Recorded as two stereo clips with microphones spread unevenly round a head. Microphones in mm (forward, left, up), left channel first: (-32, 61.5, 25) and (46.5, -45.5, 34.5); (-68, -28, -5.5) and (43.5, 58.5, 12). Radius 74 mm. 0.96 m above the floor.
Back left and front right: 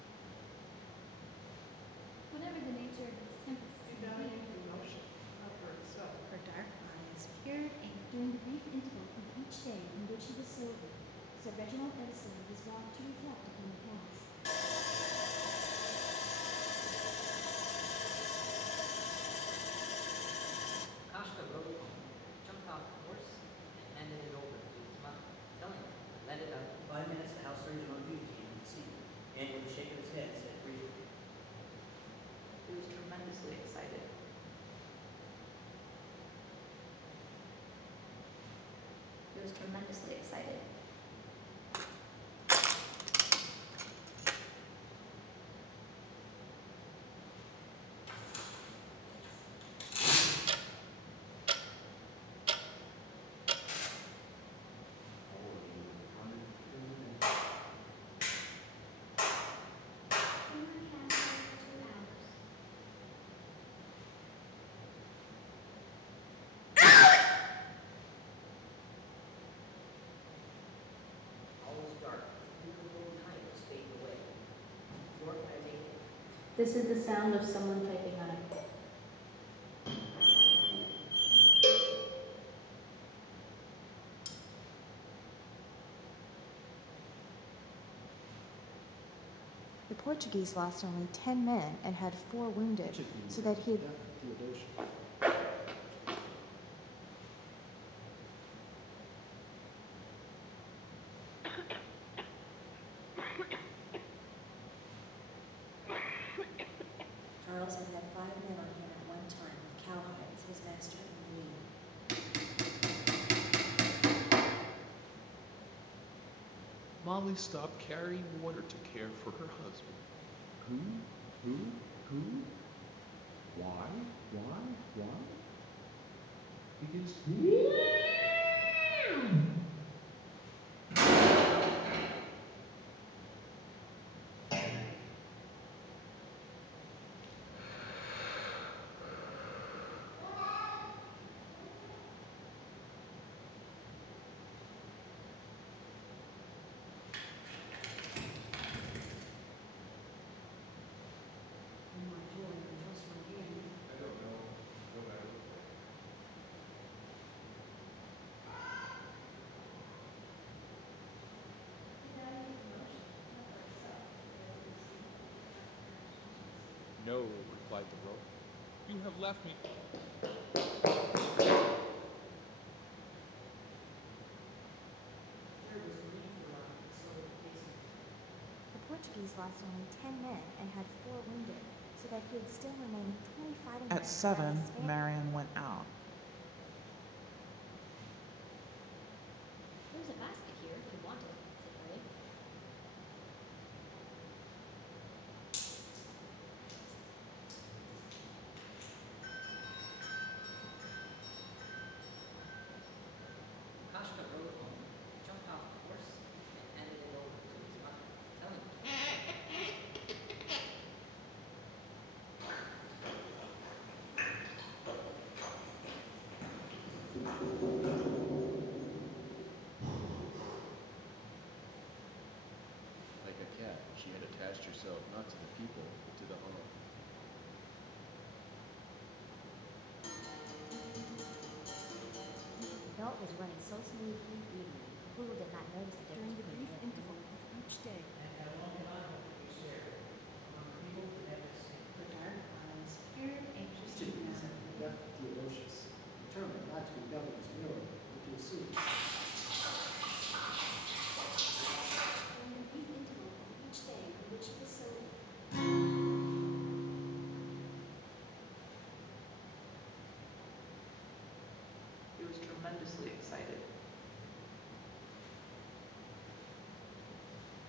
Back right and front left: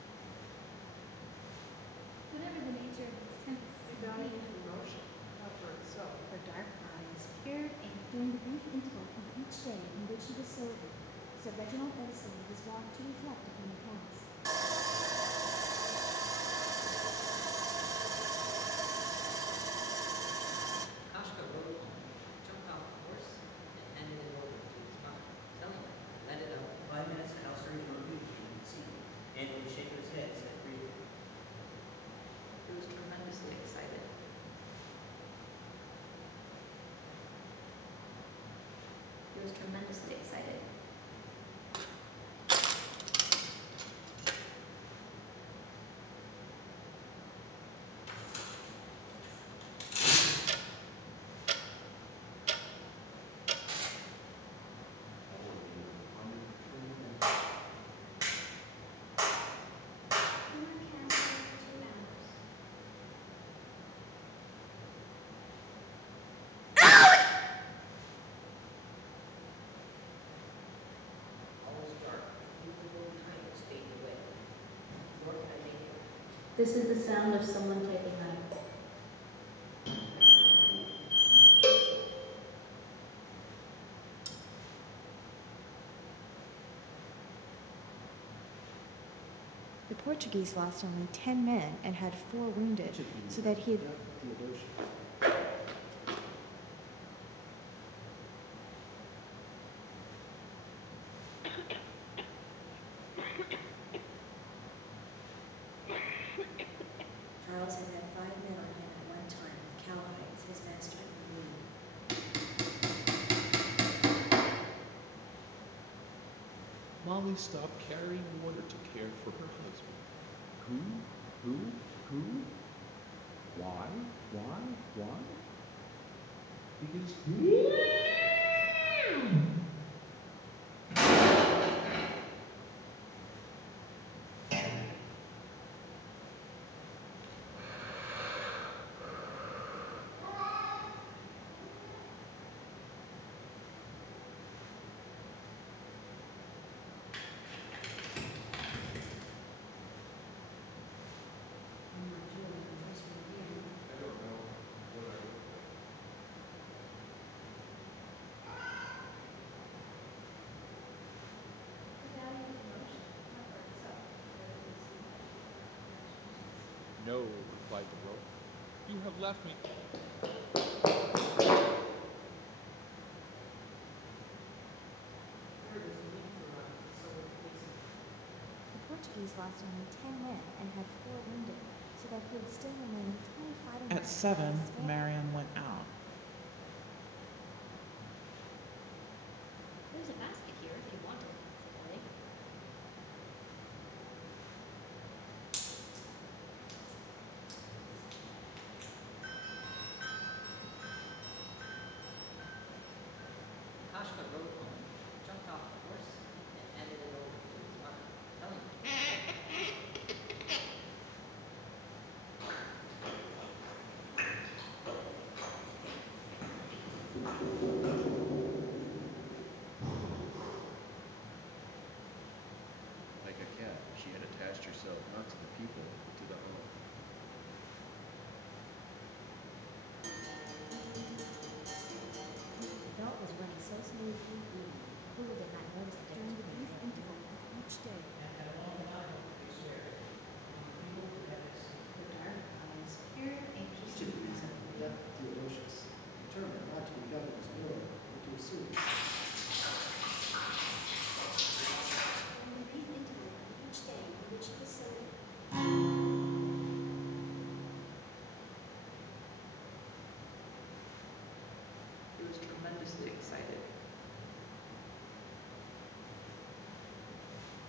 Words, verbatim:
Whatever the nature of these temples may be, her dark eyes peered in during the brief interval from each day in which he was sober, Sir Reginald Eversleigh was wont to reflect upon the past. Kashka rode home, jumped off the horse, and handed it over to his mother, telling her to let it out. Five minutes, the house surgeon on duty came to see me, and with a shake of his head said briefly, he was tremendously excited. He was tremendously excited. This is the sound of someone typing on a The Portuguese lost only ten men and had four wounded, so that he had... Theodosius. Charles had had five men on him at one time, with cowhides, his master in the lead. Molly stopped carrying water to care for her husband. Who? Who? Who? Why? Why? Why? Because he... Oh my George, I trust my hands. I don't know what I look like. He valued devotion, not for itself, but as a means to light his dark imaginations. No, replied the rope. You have left me... Word was beneath the rock that the soul of Casey. The Portuguese lost only ten men and had four wounded, so that he had still remaining twenty fighting men. At seven, Marion went out. There's a basket here if you want it, said Ellie. Kashka rode home, jumped off the horse, and handed it over to his mother, telling her. Like a cat, she had attached herself not to the people, but to the home. The belt was running so smoothly, evenly, Hulu did not notice the difference between the interval of each day. And how long can I hope to be spared? Among the people that have this secret. Her dark eyes peered anxiously around. The death of Theodosius, determined not to be governed as Nero, but to assume. During the brief interval of each day in which he was sober. He was tremendously excited.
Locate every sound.
2.3 s a woman speaking: 75° left, 1.4 m
3.9 s a woman speaking: 150° left, 2.5 m
6.3 s a woman speaking: 60° right, 1.5 m
8.1 s a woman speaking: 155° left, 1.0 m
14.4 s sawing: 90° left, 0.7 m
21.0 s a man speaking: 155° right, 2.5 m
26.8 s a man speaking: 120° right, 3.5 m
32.7 s a woman speaking: 130° right, 2 m
39.3 s a woman speaking: 10° left, 2.5 m
41.7 s crushing: 5° left, 0.7 m
48.1 s tearing paper: 175° left, 3 m
50.5 s ticking: 10° right, 0.6 m
53.7 s dishes clattering: 95° left, 1.5 m
55.3 s a man speaking: 155° left, 5 m
57.2 s a clap: 105° left, 4.5 m
60.5 s a woman speaking: 175° right, 3.5 m
66.8 s a scream: 130° left, 0.5 m
71.6 s a man speaking: 65° left, 3.5 m
74.9 s typing on a keyboard: 20° left, 2.5 m
78.5 s a clink: 85° left, 3 m
79.9 s a fire alarm: 170° right, 5.5 m
81.6 s a cowbell: 140° left, 1.6 m
84.2 s cutlery clinking: 110° left, 1.1 m
89.9 s a woman speaking: 70° left, 0.6 m
92.8 s a man speaking: 10° right, 1.1 m
94.8 s a zipper: 25° left, 1.4 m
101.4 s a cough: 160° right, 0.6 m
107.4 s a woman speaking: 5° left, 2 m
112.1 s hammering: 20° right, 1.6 m
117.0 s a woman speaking: 50° left, 0.9 m
120.6 s a man speaking: 55° right, 0.9 m
127.2 s a scream: straight behind, 2.5 m
130.9 s a door slam: 55° right, 5 m
134.5 s a clunk: 70° left, 3 m
137.2 s breathing: 110° left, 1.7 m
140.2 s a cat meowing: 100° left, 6.5 m
147.1 s crumpling: 55° right, 2.5 m
151.9 s a woman speaking: 135° right, 4.5 m
153.9 s a man speaking: 45° right, 6.5 m
158.4 s a cat meowing: 120° left, 4.5 m
162.0 s a woman speaking: 145° left, 5 m
167.0 s a man speaking: 90° left, 0.5 m
169.6 s running footsteps: 175° left, 2 m; by 171.7 s 150° left, 3 m
175.5 s a man speaking: 60° right, 2.5 m
178.7 s a woman speaking: straight ahead, 0.8 m
183.9 s a woman speaking: 5° left, 0.6 m
189.9 s a woman speaking: straight behind, 1.5 m
195.5 s a pop: 125° left, 6 m
199.2 s a doorbell: 115° left, 4 m
203.8 s a man speaking: 55° right, 3 m
208.7 s a squeak: straight behind, 1.2 m
212.4 s chewing: 160° left, 6 m
217.1 s knocking: 175° right, 2 m
219.8 s breathing: 30° right, 2.5 m
223.2 s a man speaking: 5° left, 1.0 m
230.0 s a guitar: 80° left, 2 m
232.9 s a woman speaking: 30° left, 0.9 m
236.1 s a woman speaking: 100° left, 0.6 m
238.2 s a man speaking: 10° right, 4 m
242.0 s a woman speaking: 105° right, 3 m
243.9 s a man speaking: 165° right, 3 m
248.7 s dripping: 110° right, 1.7 m
252.3 s a woman speaking: straight behind, 2.5 m
255.5 s a guitar: 110° left, 2.5 m
262.2 s a woman speaking: 150° right, 2 m